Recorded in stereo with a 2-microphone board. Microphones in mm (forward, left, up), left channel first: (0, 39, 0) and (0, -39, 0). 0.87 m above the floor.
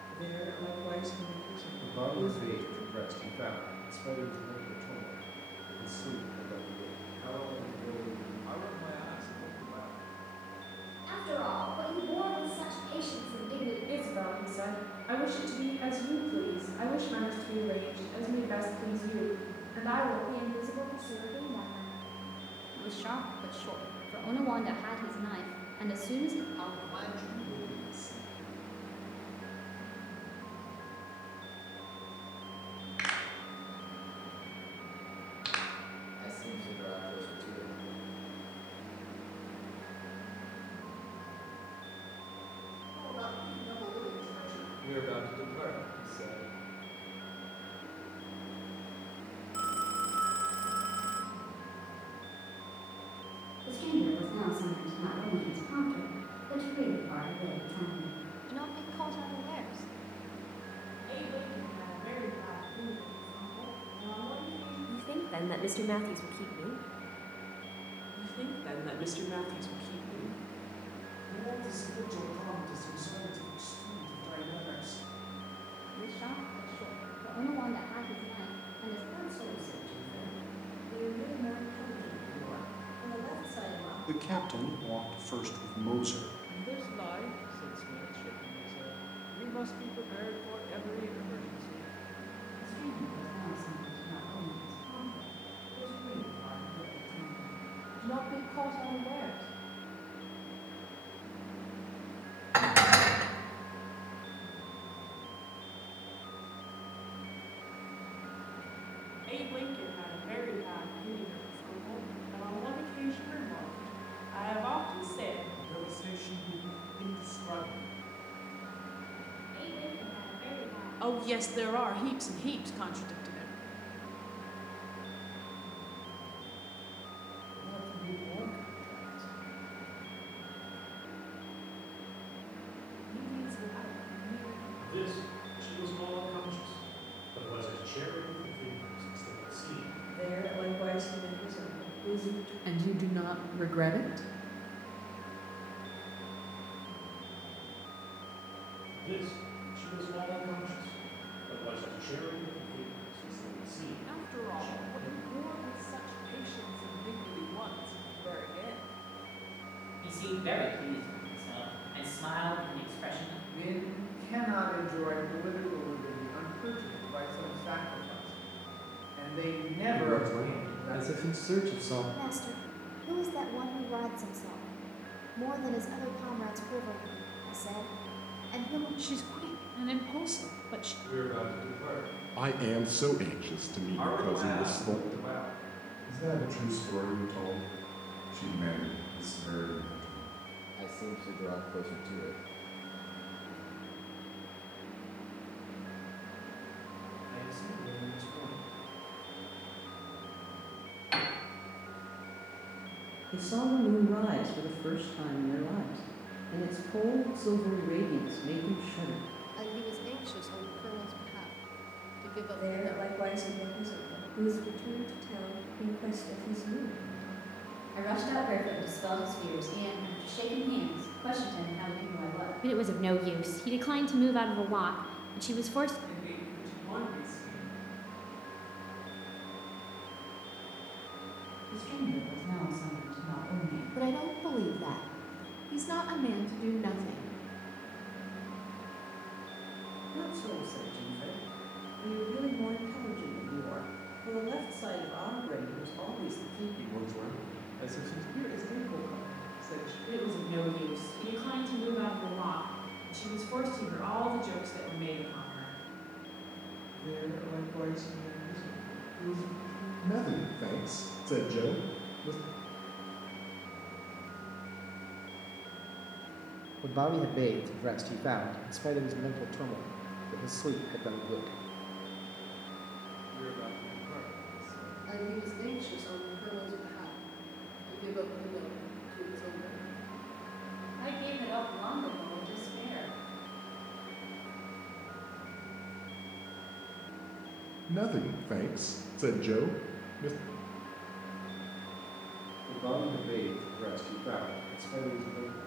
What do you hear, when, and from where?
0.1 s a woman speaking: 5° left (ahead or behind), 2.5 m
1.8 s a man speaking: 30° right (ahead or behind), 1.7 m
7.0 s a man speaking: 55° right (ahead or behind), 2.5 m
8.4 s a man speaking: 70° right (ahead or behind), 1.5 m
11.1 s a woman speaking: 75° right (ahead or behind), 4 m
13.9 s a woman speaking: 45° right (ahead or behind), 1.5 m
20.3 s a woman speaking: 45° right (ahead or behind), 0.9 m
22.8 s a woman speaking: centre (ahead or behind), 1.2 m
26.6 s a woman speaking: 10° right (ahead or behind), 2.0 m
33.0 s a pop: 15° right (ahead or behind), 1.7 m
36.2 s a man speaking: 50° right (ahead or behind), 3 m
42.9 s a woman speaking: 75° right (ahead or behind), 3.5 m
44.8 s a man speaking: 75° right (ahead or behind), 3.5 m
49.5 s a phone ringing: 10° left (ahead or behind), 0.7 m
53.7 s a woman speaking: 80° right, 3 m
58.5 s a woman speaking: 10° left (ahead or behind), 0.8 m
61.1 s a woman speaking: 65° right (ahead or behind), 4.5 m
64.9 s a woman speaking: 25° left (ahead or behind), 0.6 m
68.1 s a woman speaking: centre (ahead or behind), 1.2 m
71.3 s a man speaking: 55° right (ahead or behind), 2.5 m
75.9 s a woman speaking: 50° left (ahead or behind), 0.9 m
79.1 s a woman speaking: 30° right (ahead or behind), 3 m
84.1 s a man speaking: 5° right (ahead or behind), 0.9 m
86.5 s a man speaking: 15° left (ahead or behind), 0.9 m
92.6 s a woman speaking: 50° right (ahead or behind), 4 m
98.0 s a woman speaking: 25° left (ahead or behind), 1.1 m
102.5 s dishes clattering: 30° right (ahead or behind), 0.7 m
109.3 s a woman speaking: 5° right (ahead or behind), 1.6 m
115.6 s a man speaking: 35° left (ahead or behind), 1.3 m
119.5 s a woman speaking: 25° right (ahead or behind), 3 m
121.0 s a woman speaking: centre (ahead or behind), 0.9 m
127.6 s a man speaking: 55° left (ahead or behind), 1.2 m
133.1 s a woman speaking: 25° right (ahead or behind), 0.7 m
134.8 s a man speaking: 75° right (ahead or behind), 3 m
140.1 s a woman speaking: centre (ahead or behind), 3.5 m
142.7 s a woman speaking: 50° right (ahead or behind), 0.5 m
148.9 s a man speaking: 70° right (ahead or behind), 3 m
154.1 s a woman speaking: 25° right (ahead or behind), 1.0 m
160.0 s a man speaking: 35° right (ahead or behind), 4.5 m
163.5 s a man speaking: 50° right (ahead or behind), 1.6 m
169.9 s a man speaking: 30° right (ahead or behind), 0.8 m
172.1 s a woman speaking: 45° right (ahead or behind), 1.0 m
179.0 s a woman speaking: 10° right (ahead or behind), 0.8 m
181.0 s a man speaking: 75° right (ahead or behind), 3 m
182.4 s a man speaking: 15° right (ahead or behind), 0.6 m
184.0 s a man speaking: 50° right (ahead or behind), 2.5 m
186.1 s a man speaking: 40° right (ahead or behind), 2.5 m
190.8 s a man speaking: 65° left (ahead or behind), 0.7 m
197.3 s a man speaking: 55° right (ahead or behind), 2.5 m
201.1 s a piano: 5° left (ahead or behind), 1.5 m
203.3 s a woman speaking: 30° right (ahead or behind), 0.9 m
209.6 s a woman speaking: 5° left (ahead or behind), 0.7 m
212.5 s a woman speaking: 40° right (ahead or behind), 1.6 m
217.9 s a woman speaking: 50° right (ahead or behind), 2 m
222.6 s a woman speaking: centre (ahead or behind), 0.5 m
226.1 s a woman speaking: 35° right (ahead or behind), 4 m
231.7 s a woman speaking: 10° left (ahead or behind), 3.5 m
233.9 s a woman speaking: 30° left (ahead or behind), 0.8 m
240.1 s a woman speaking: 30° right (ahead or behind), 1.8 m
246.8 s a man speaking: 50° right (ahead or behind), 1.4 m
248.3 s a woman speaking: 60° right (ahead or behind), 1.4 m
250.1 s a woman speaking: 40° right (ahead or behind), 3 m
256.9 s a woman speaking: 50° right (ahead or behind), 4 m
260.0 s a man speaking: 40° left (ahead or behind), 1.2 m
266.8 s a man speaking: 55° right (ahead or behind), 0.6 m
273.3 s a man speaking: 35° right (ahead or behind), 1.2 m
275.1 s a woman speaking: 55° right (ahead or behind), 1.5 m
281.0 s a woman speaking: 55° right (ahead or behind), 2.5 m
287.9 s a man speaking: 20° right (ahead or behind), 0.6 m
292.7 s a man speaking: 30° right (ahead or behind), 1.5 m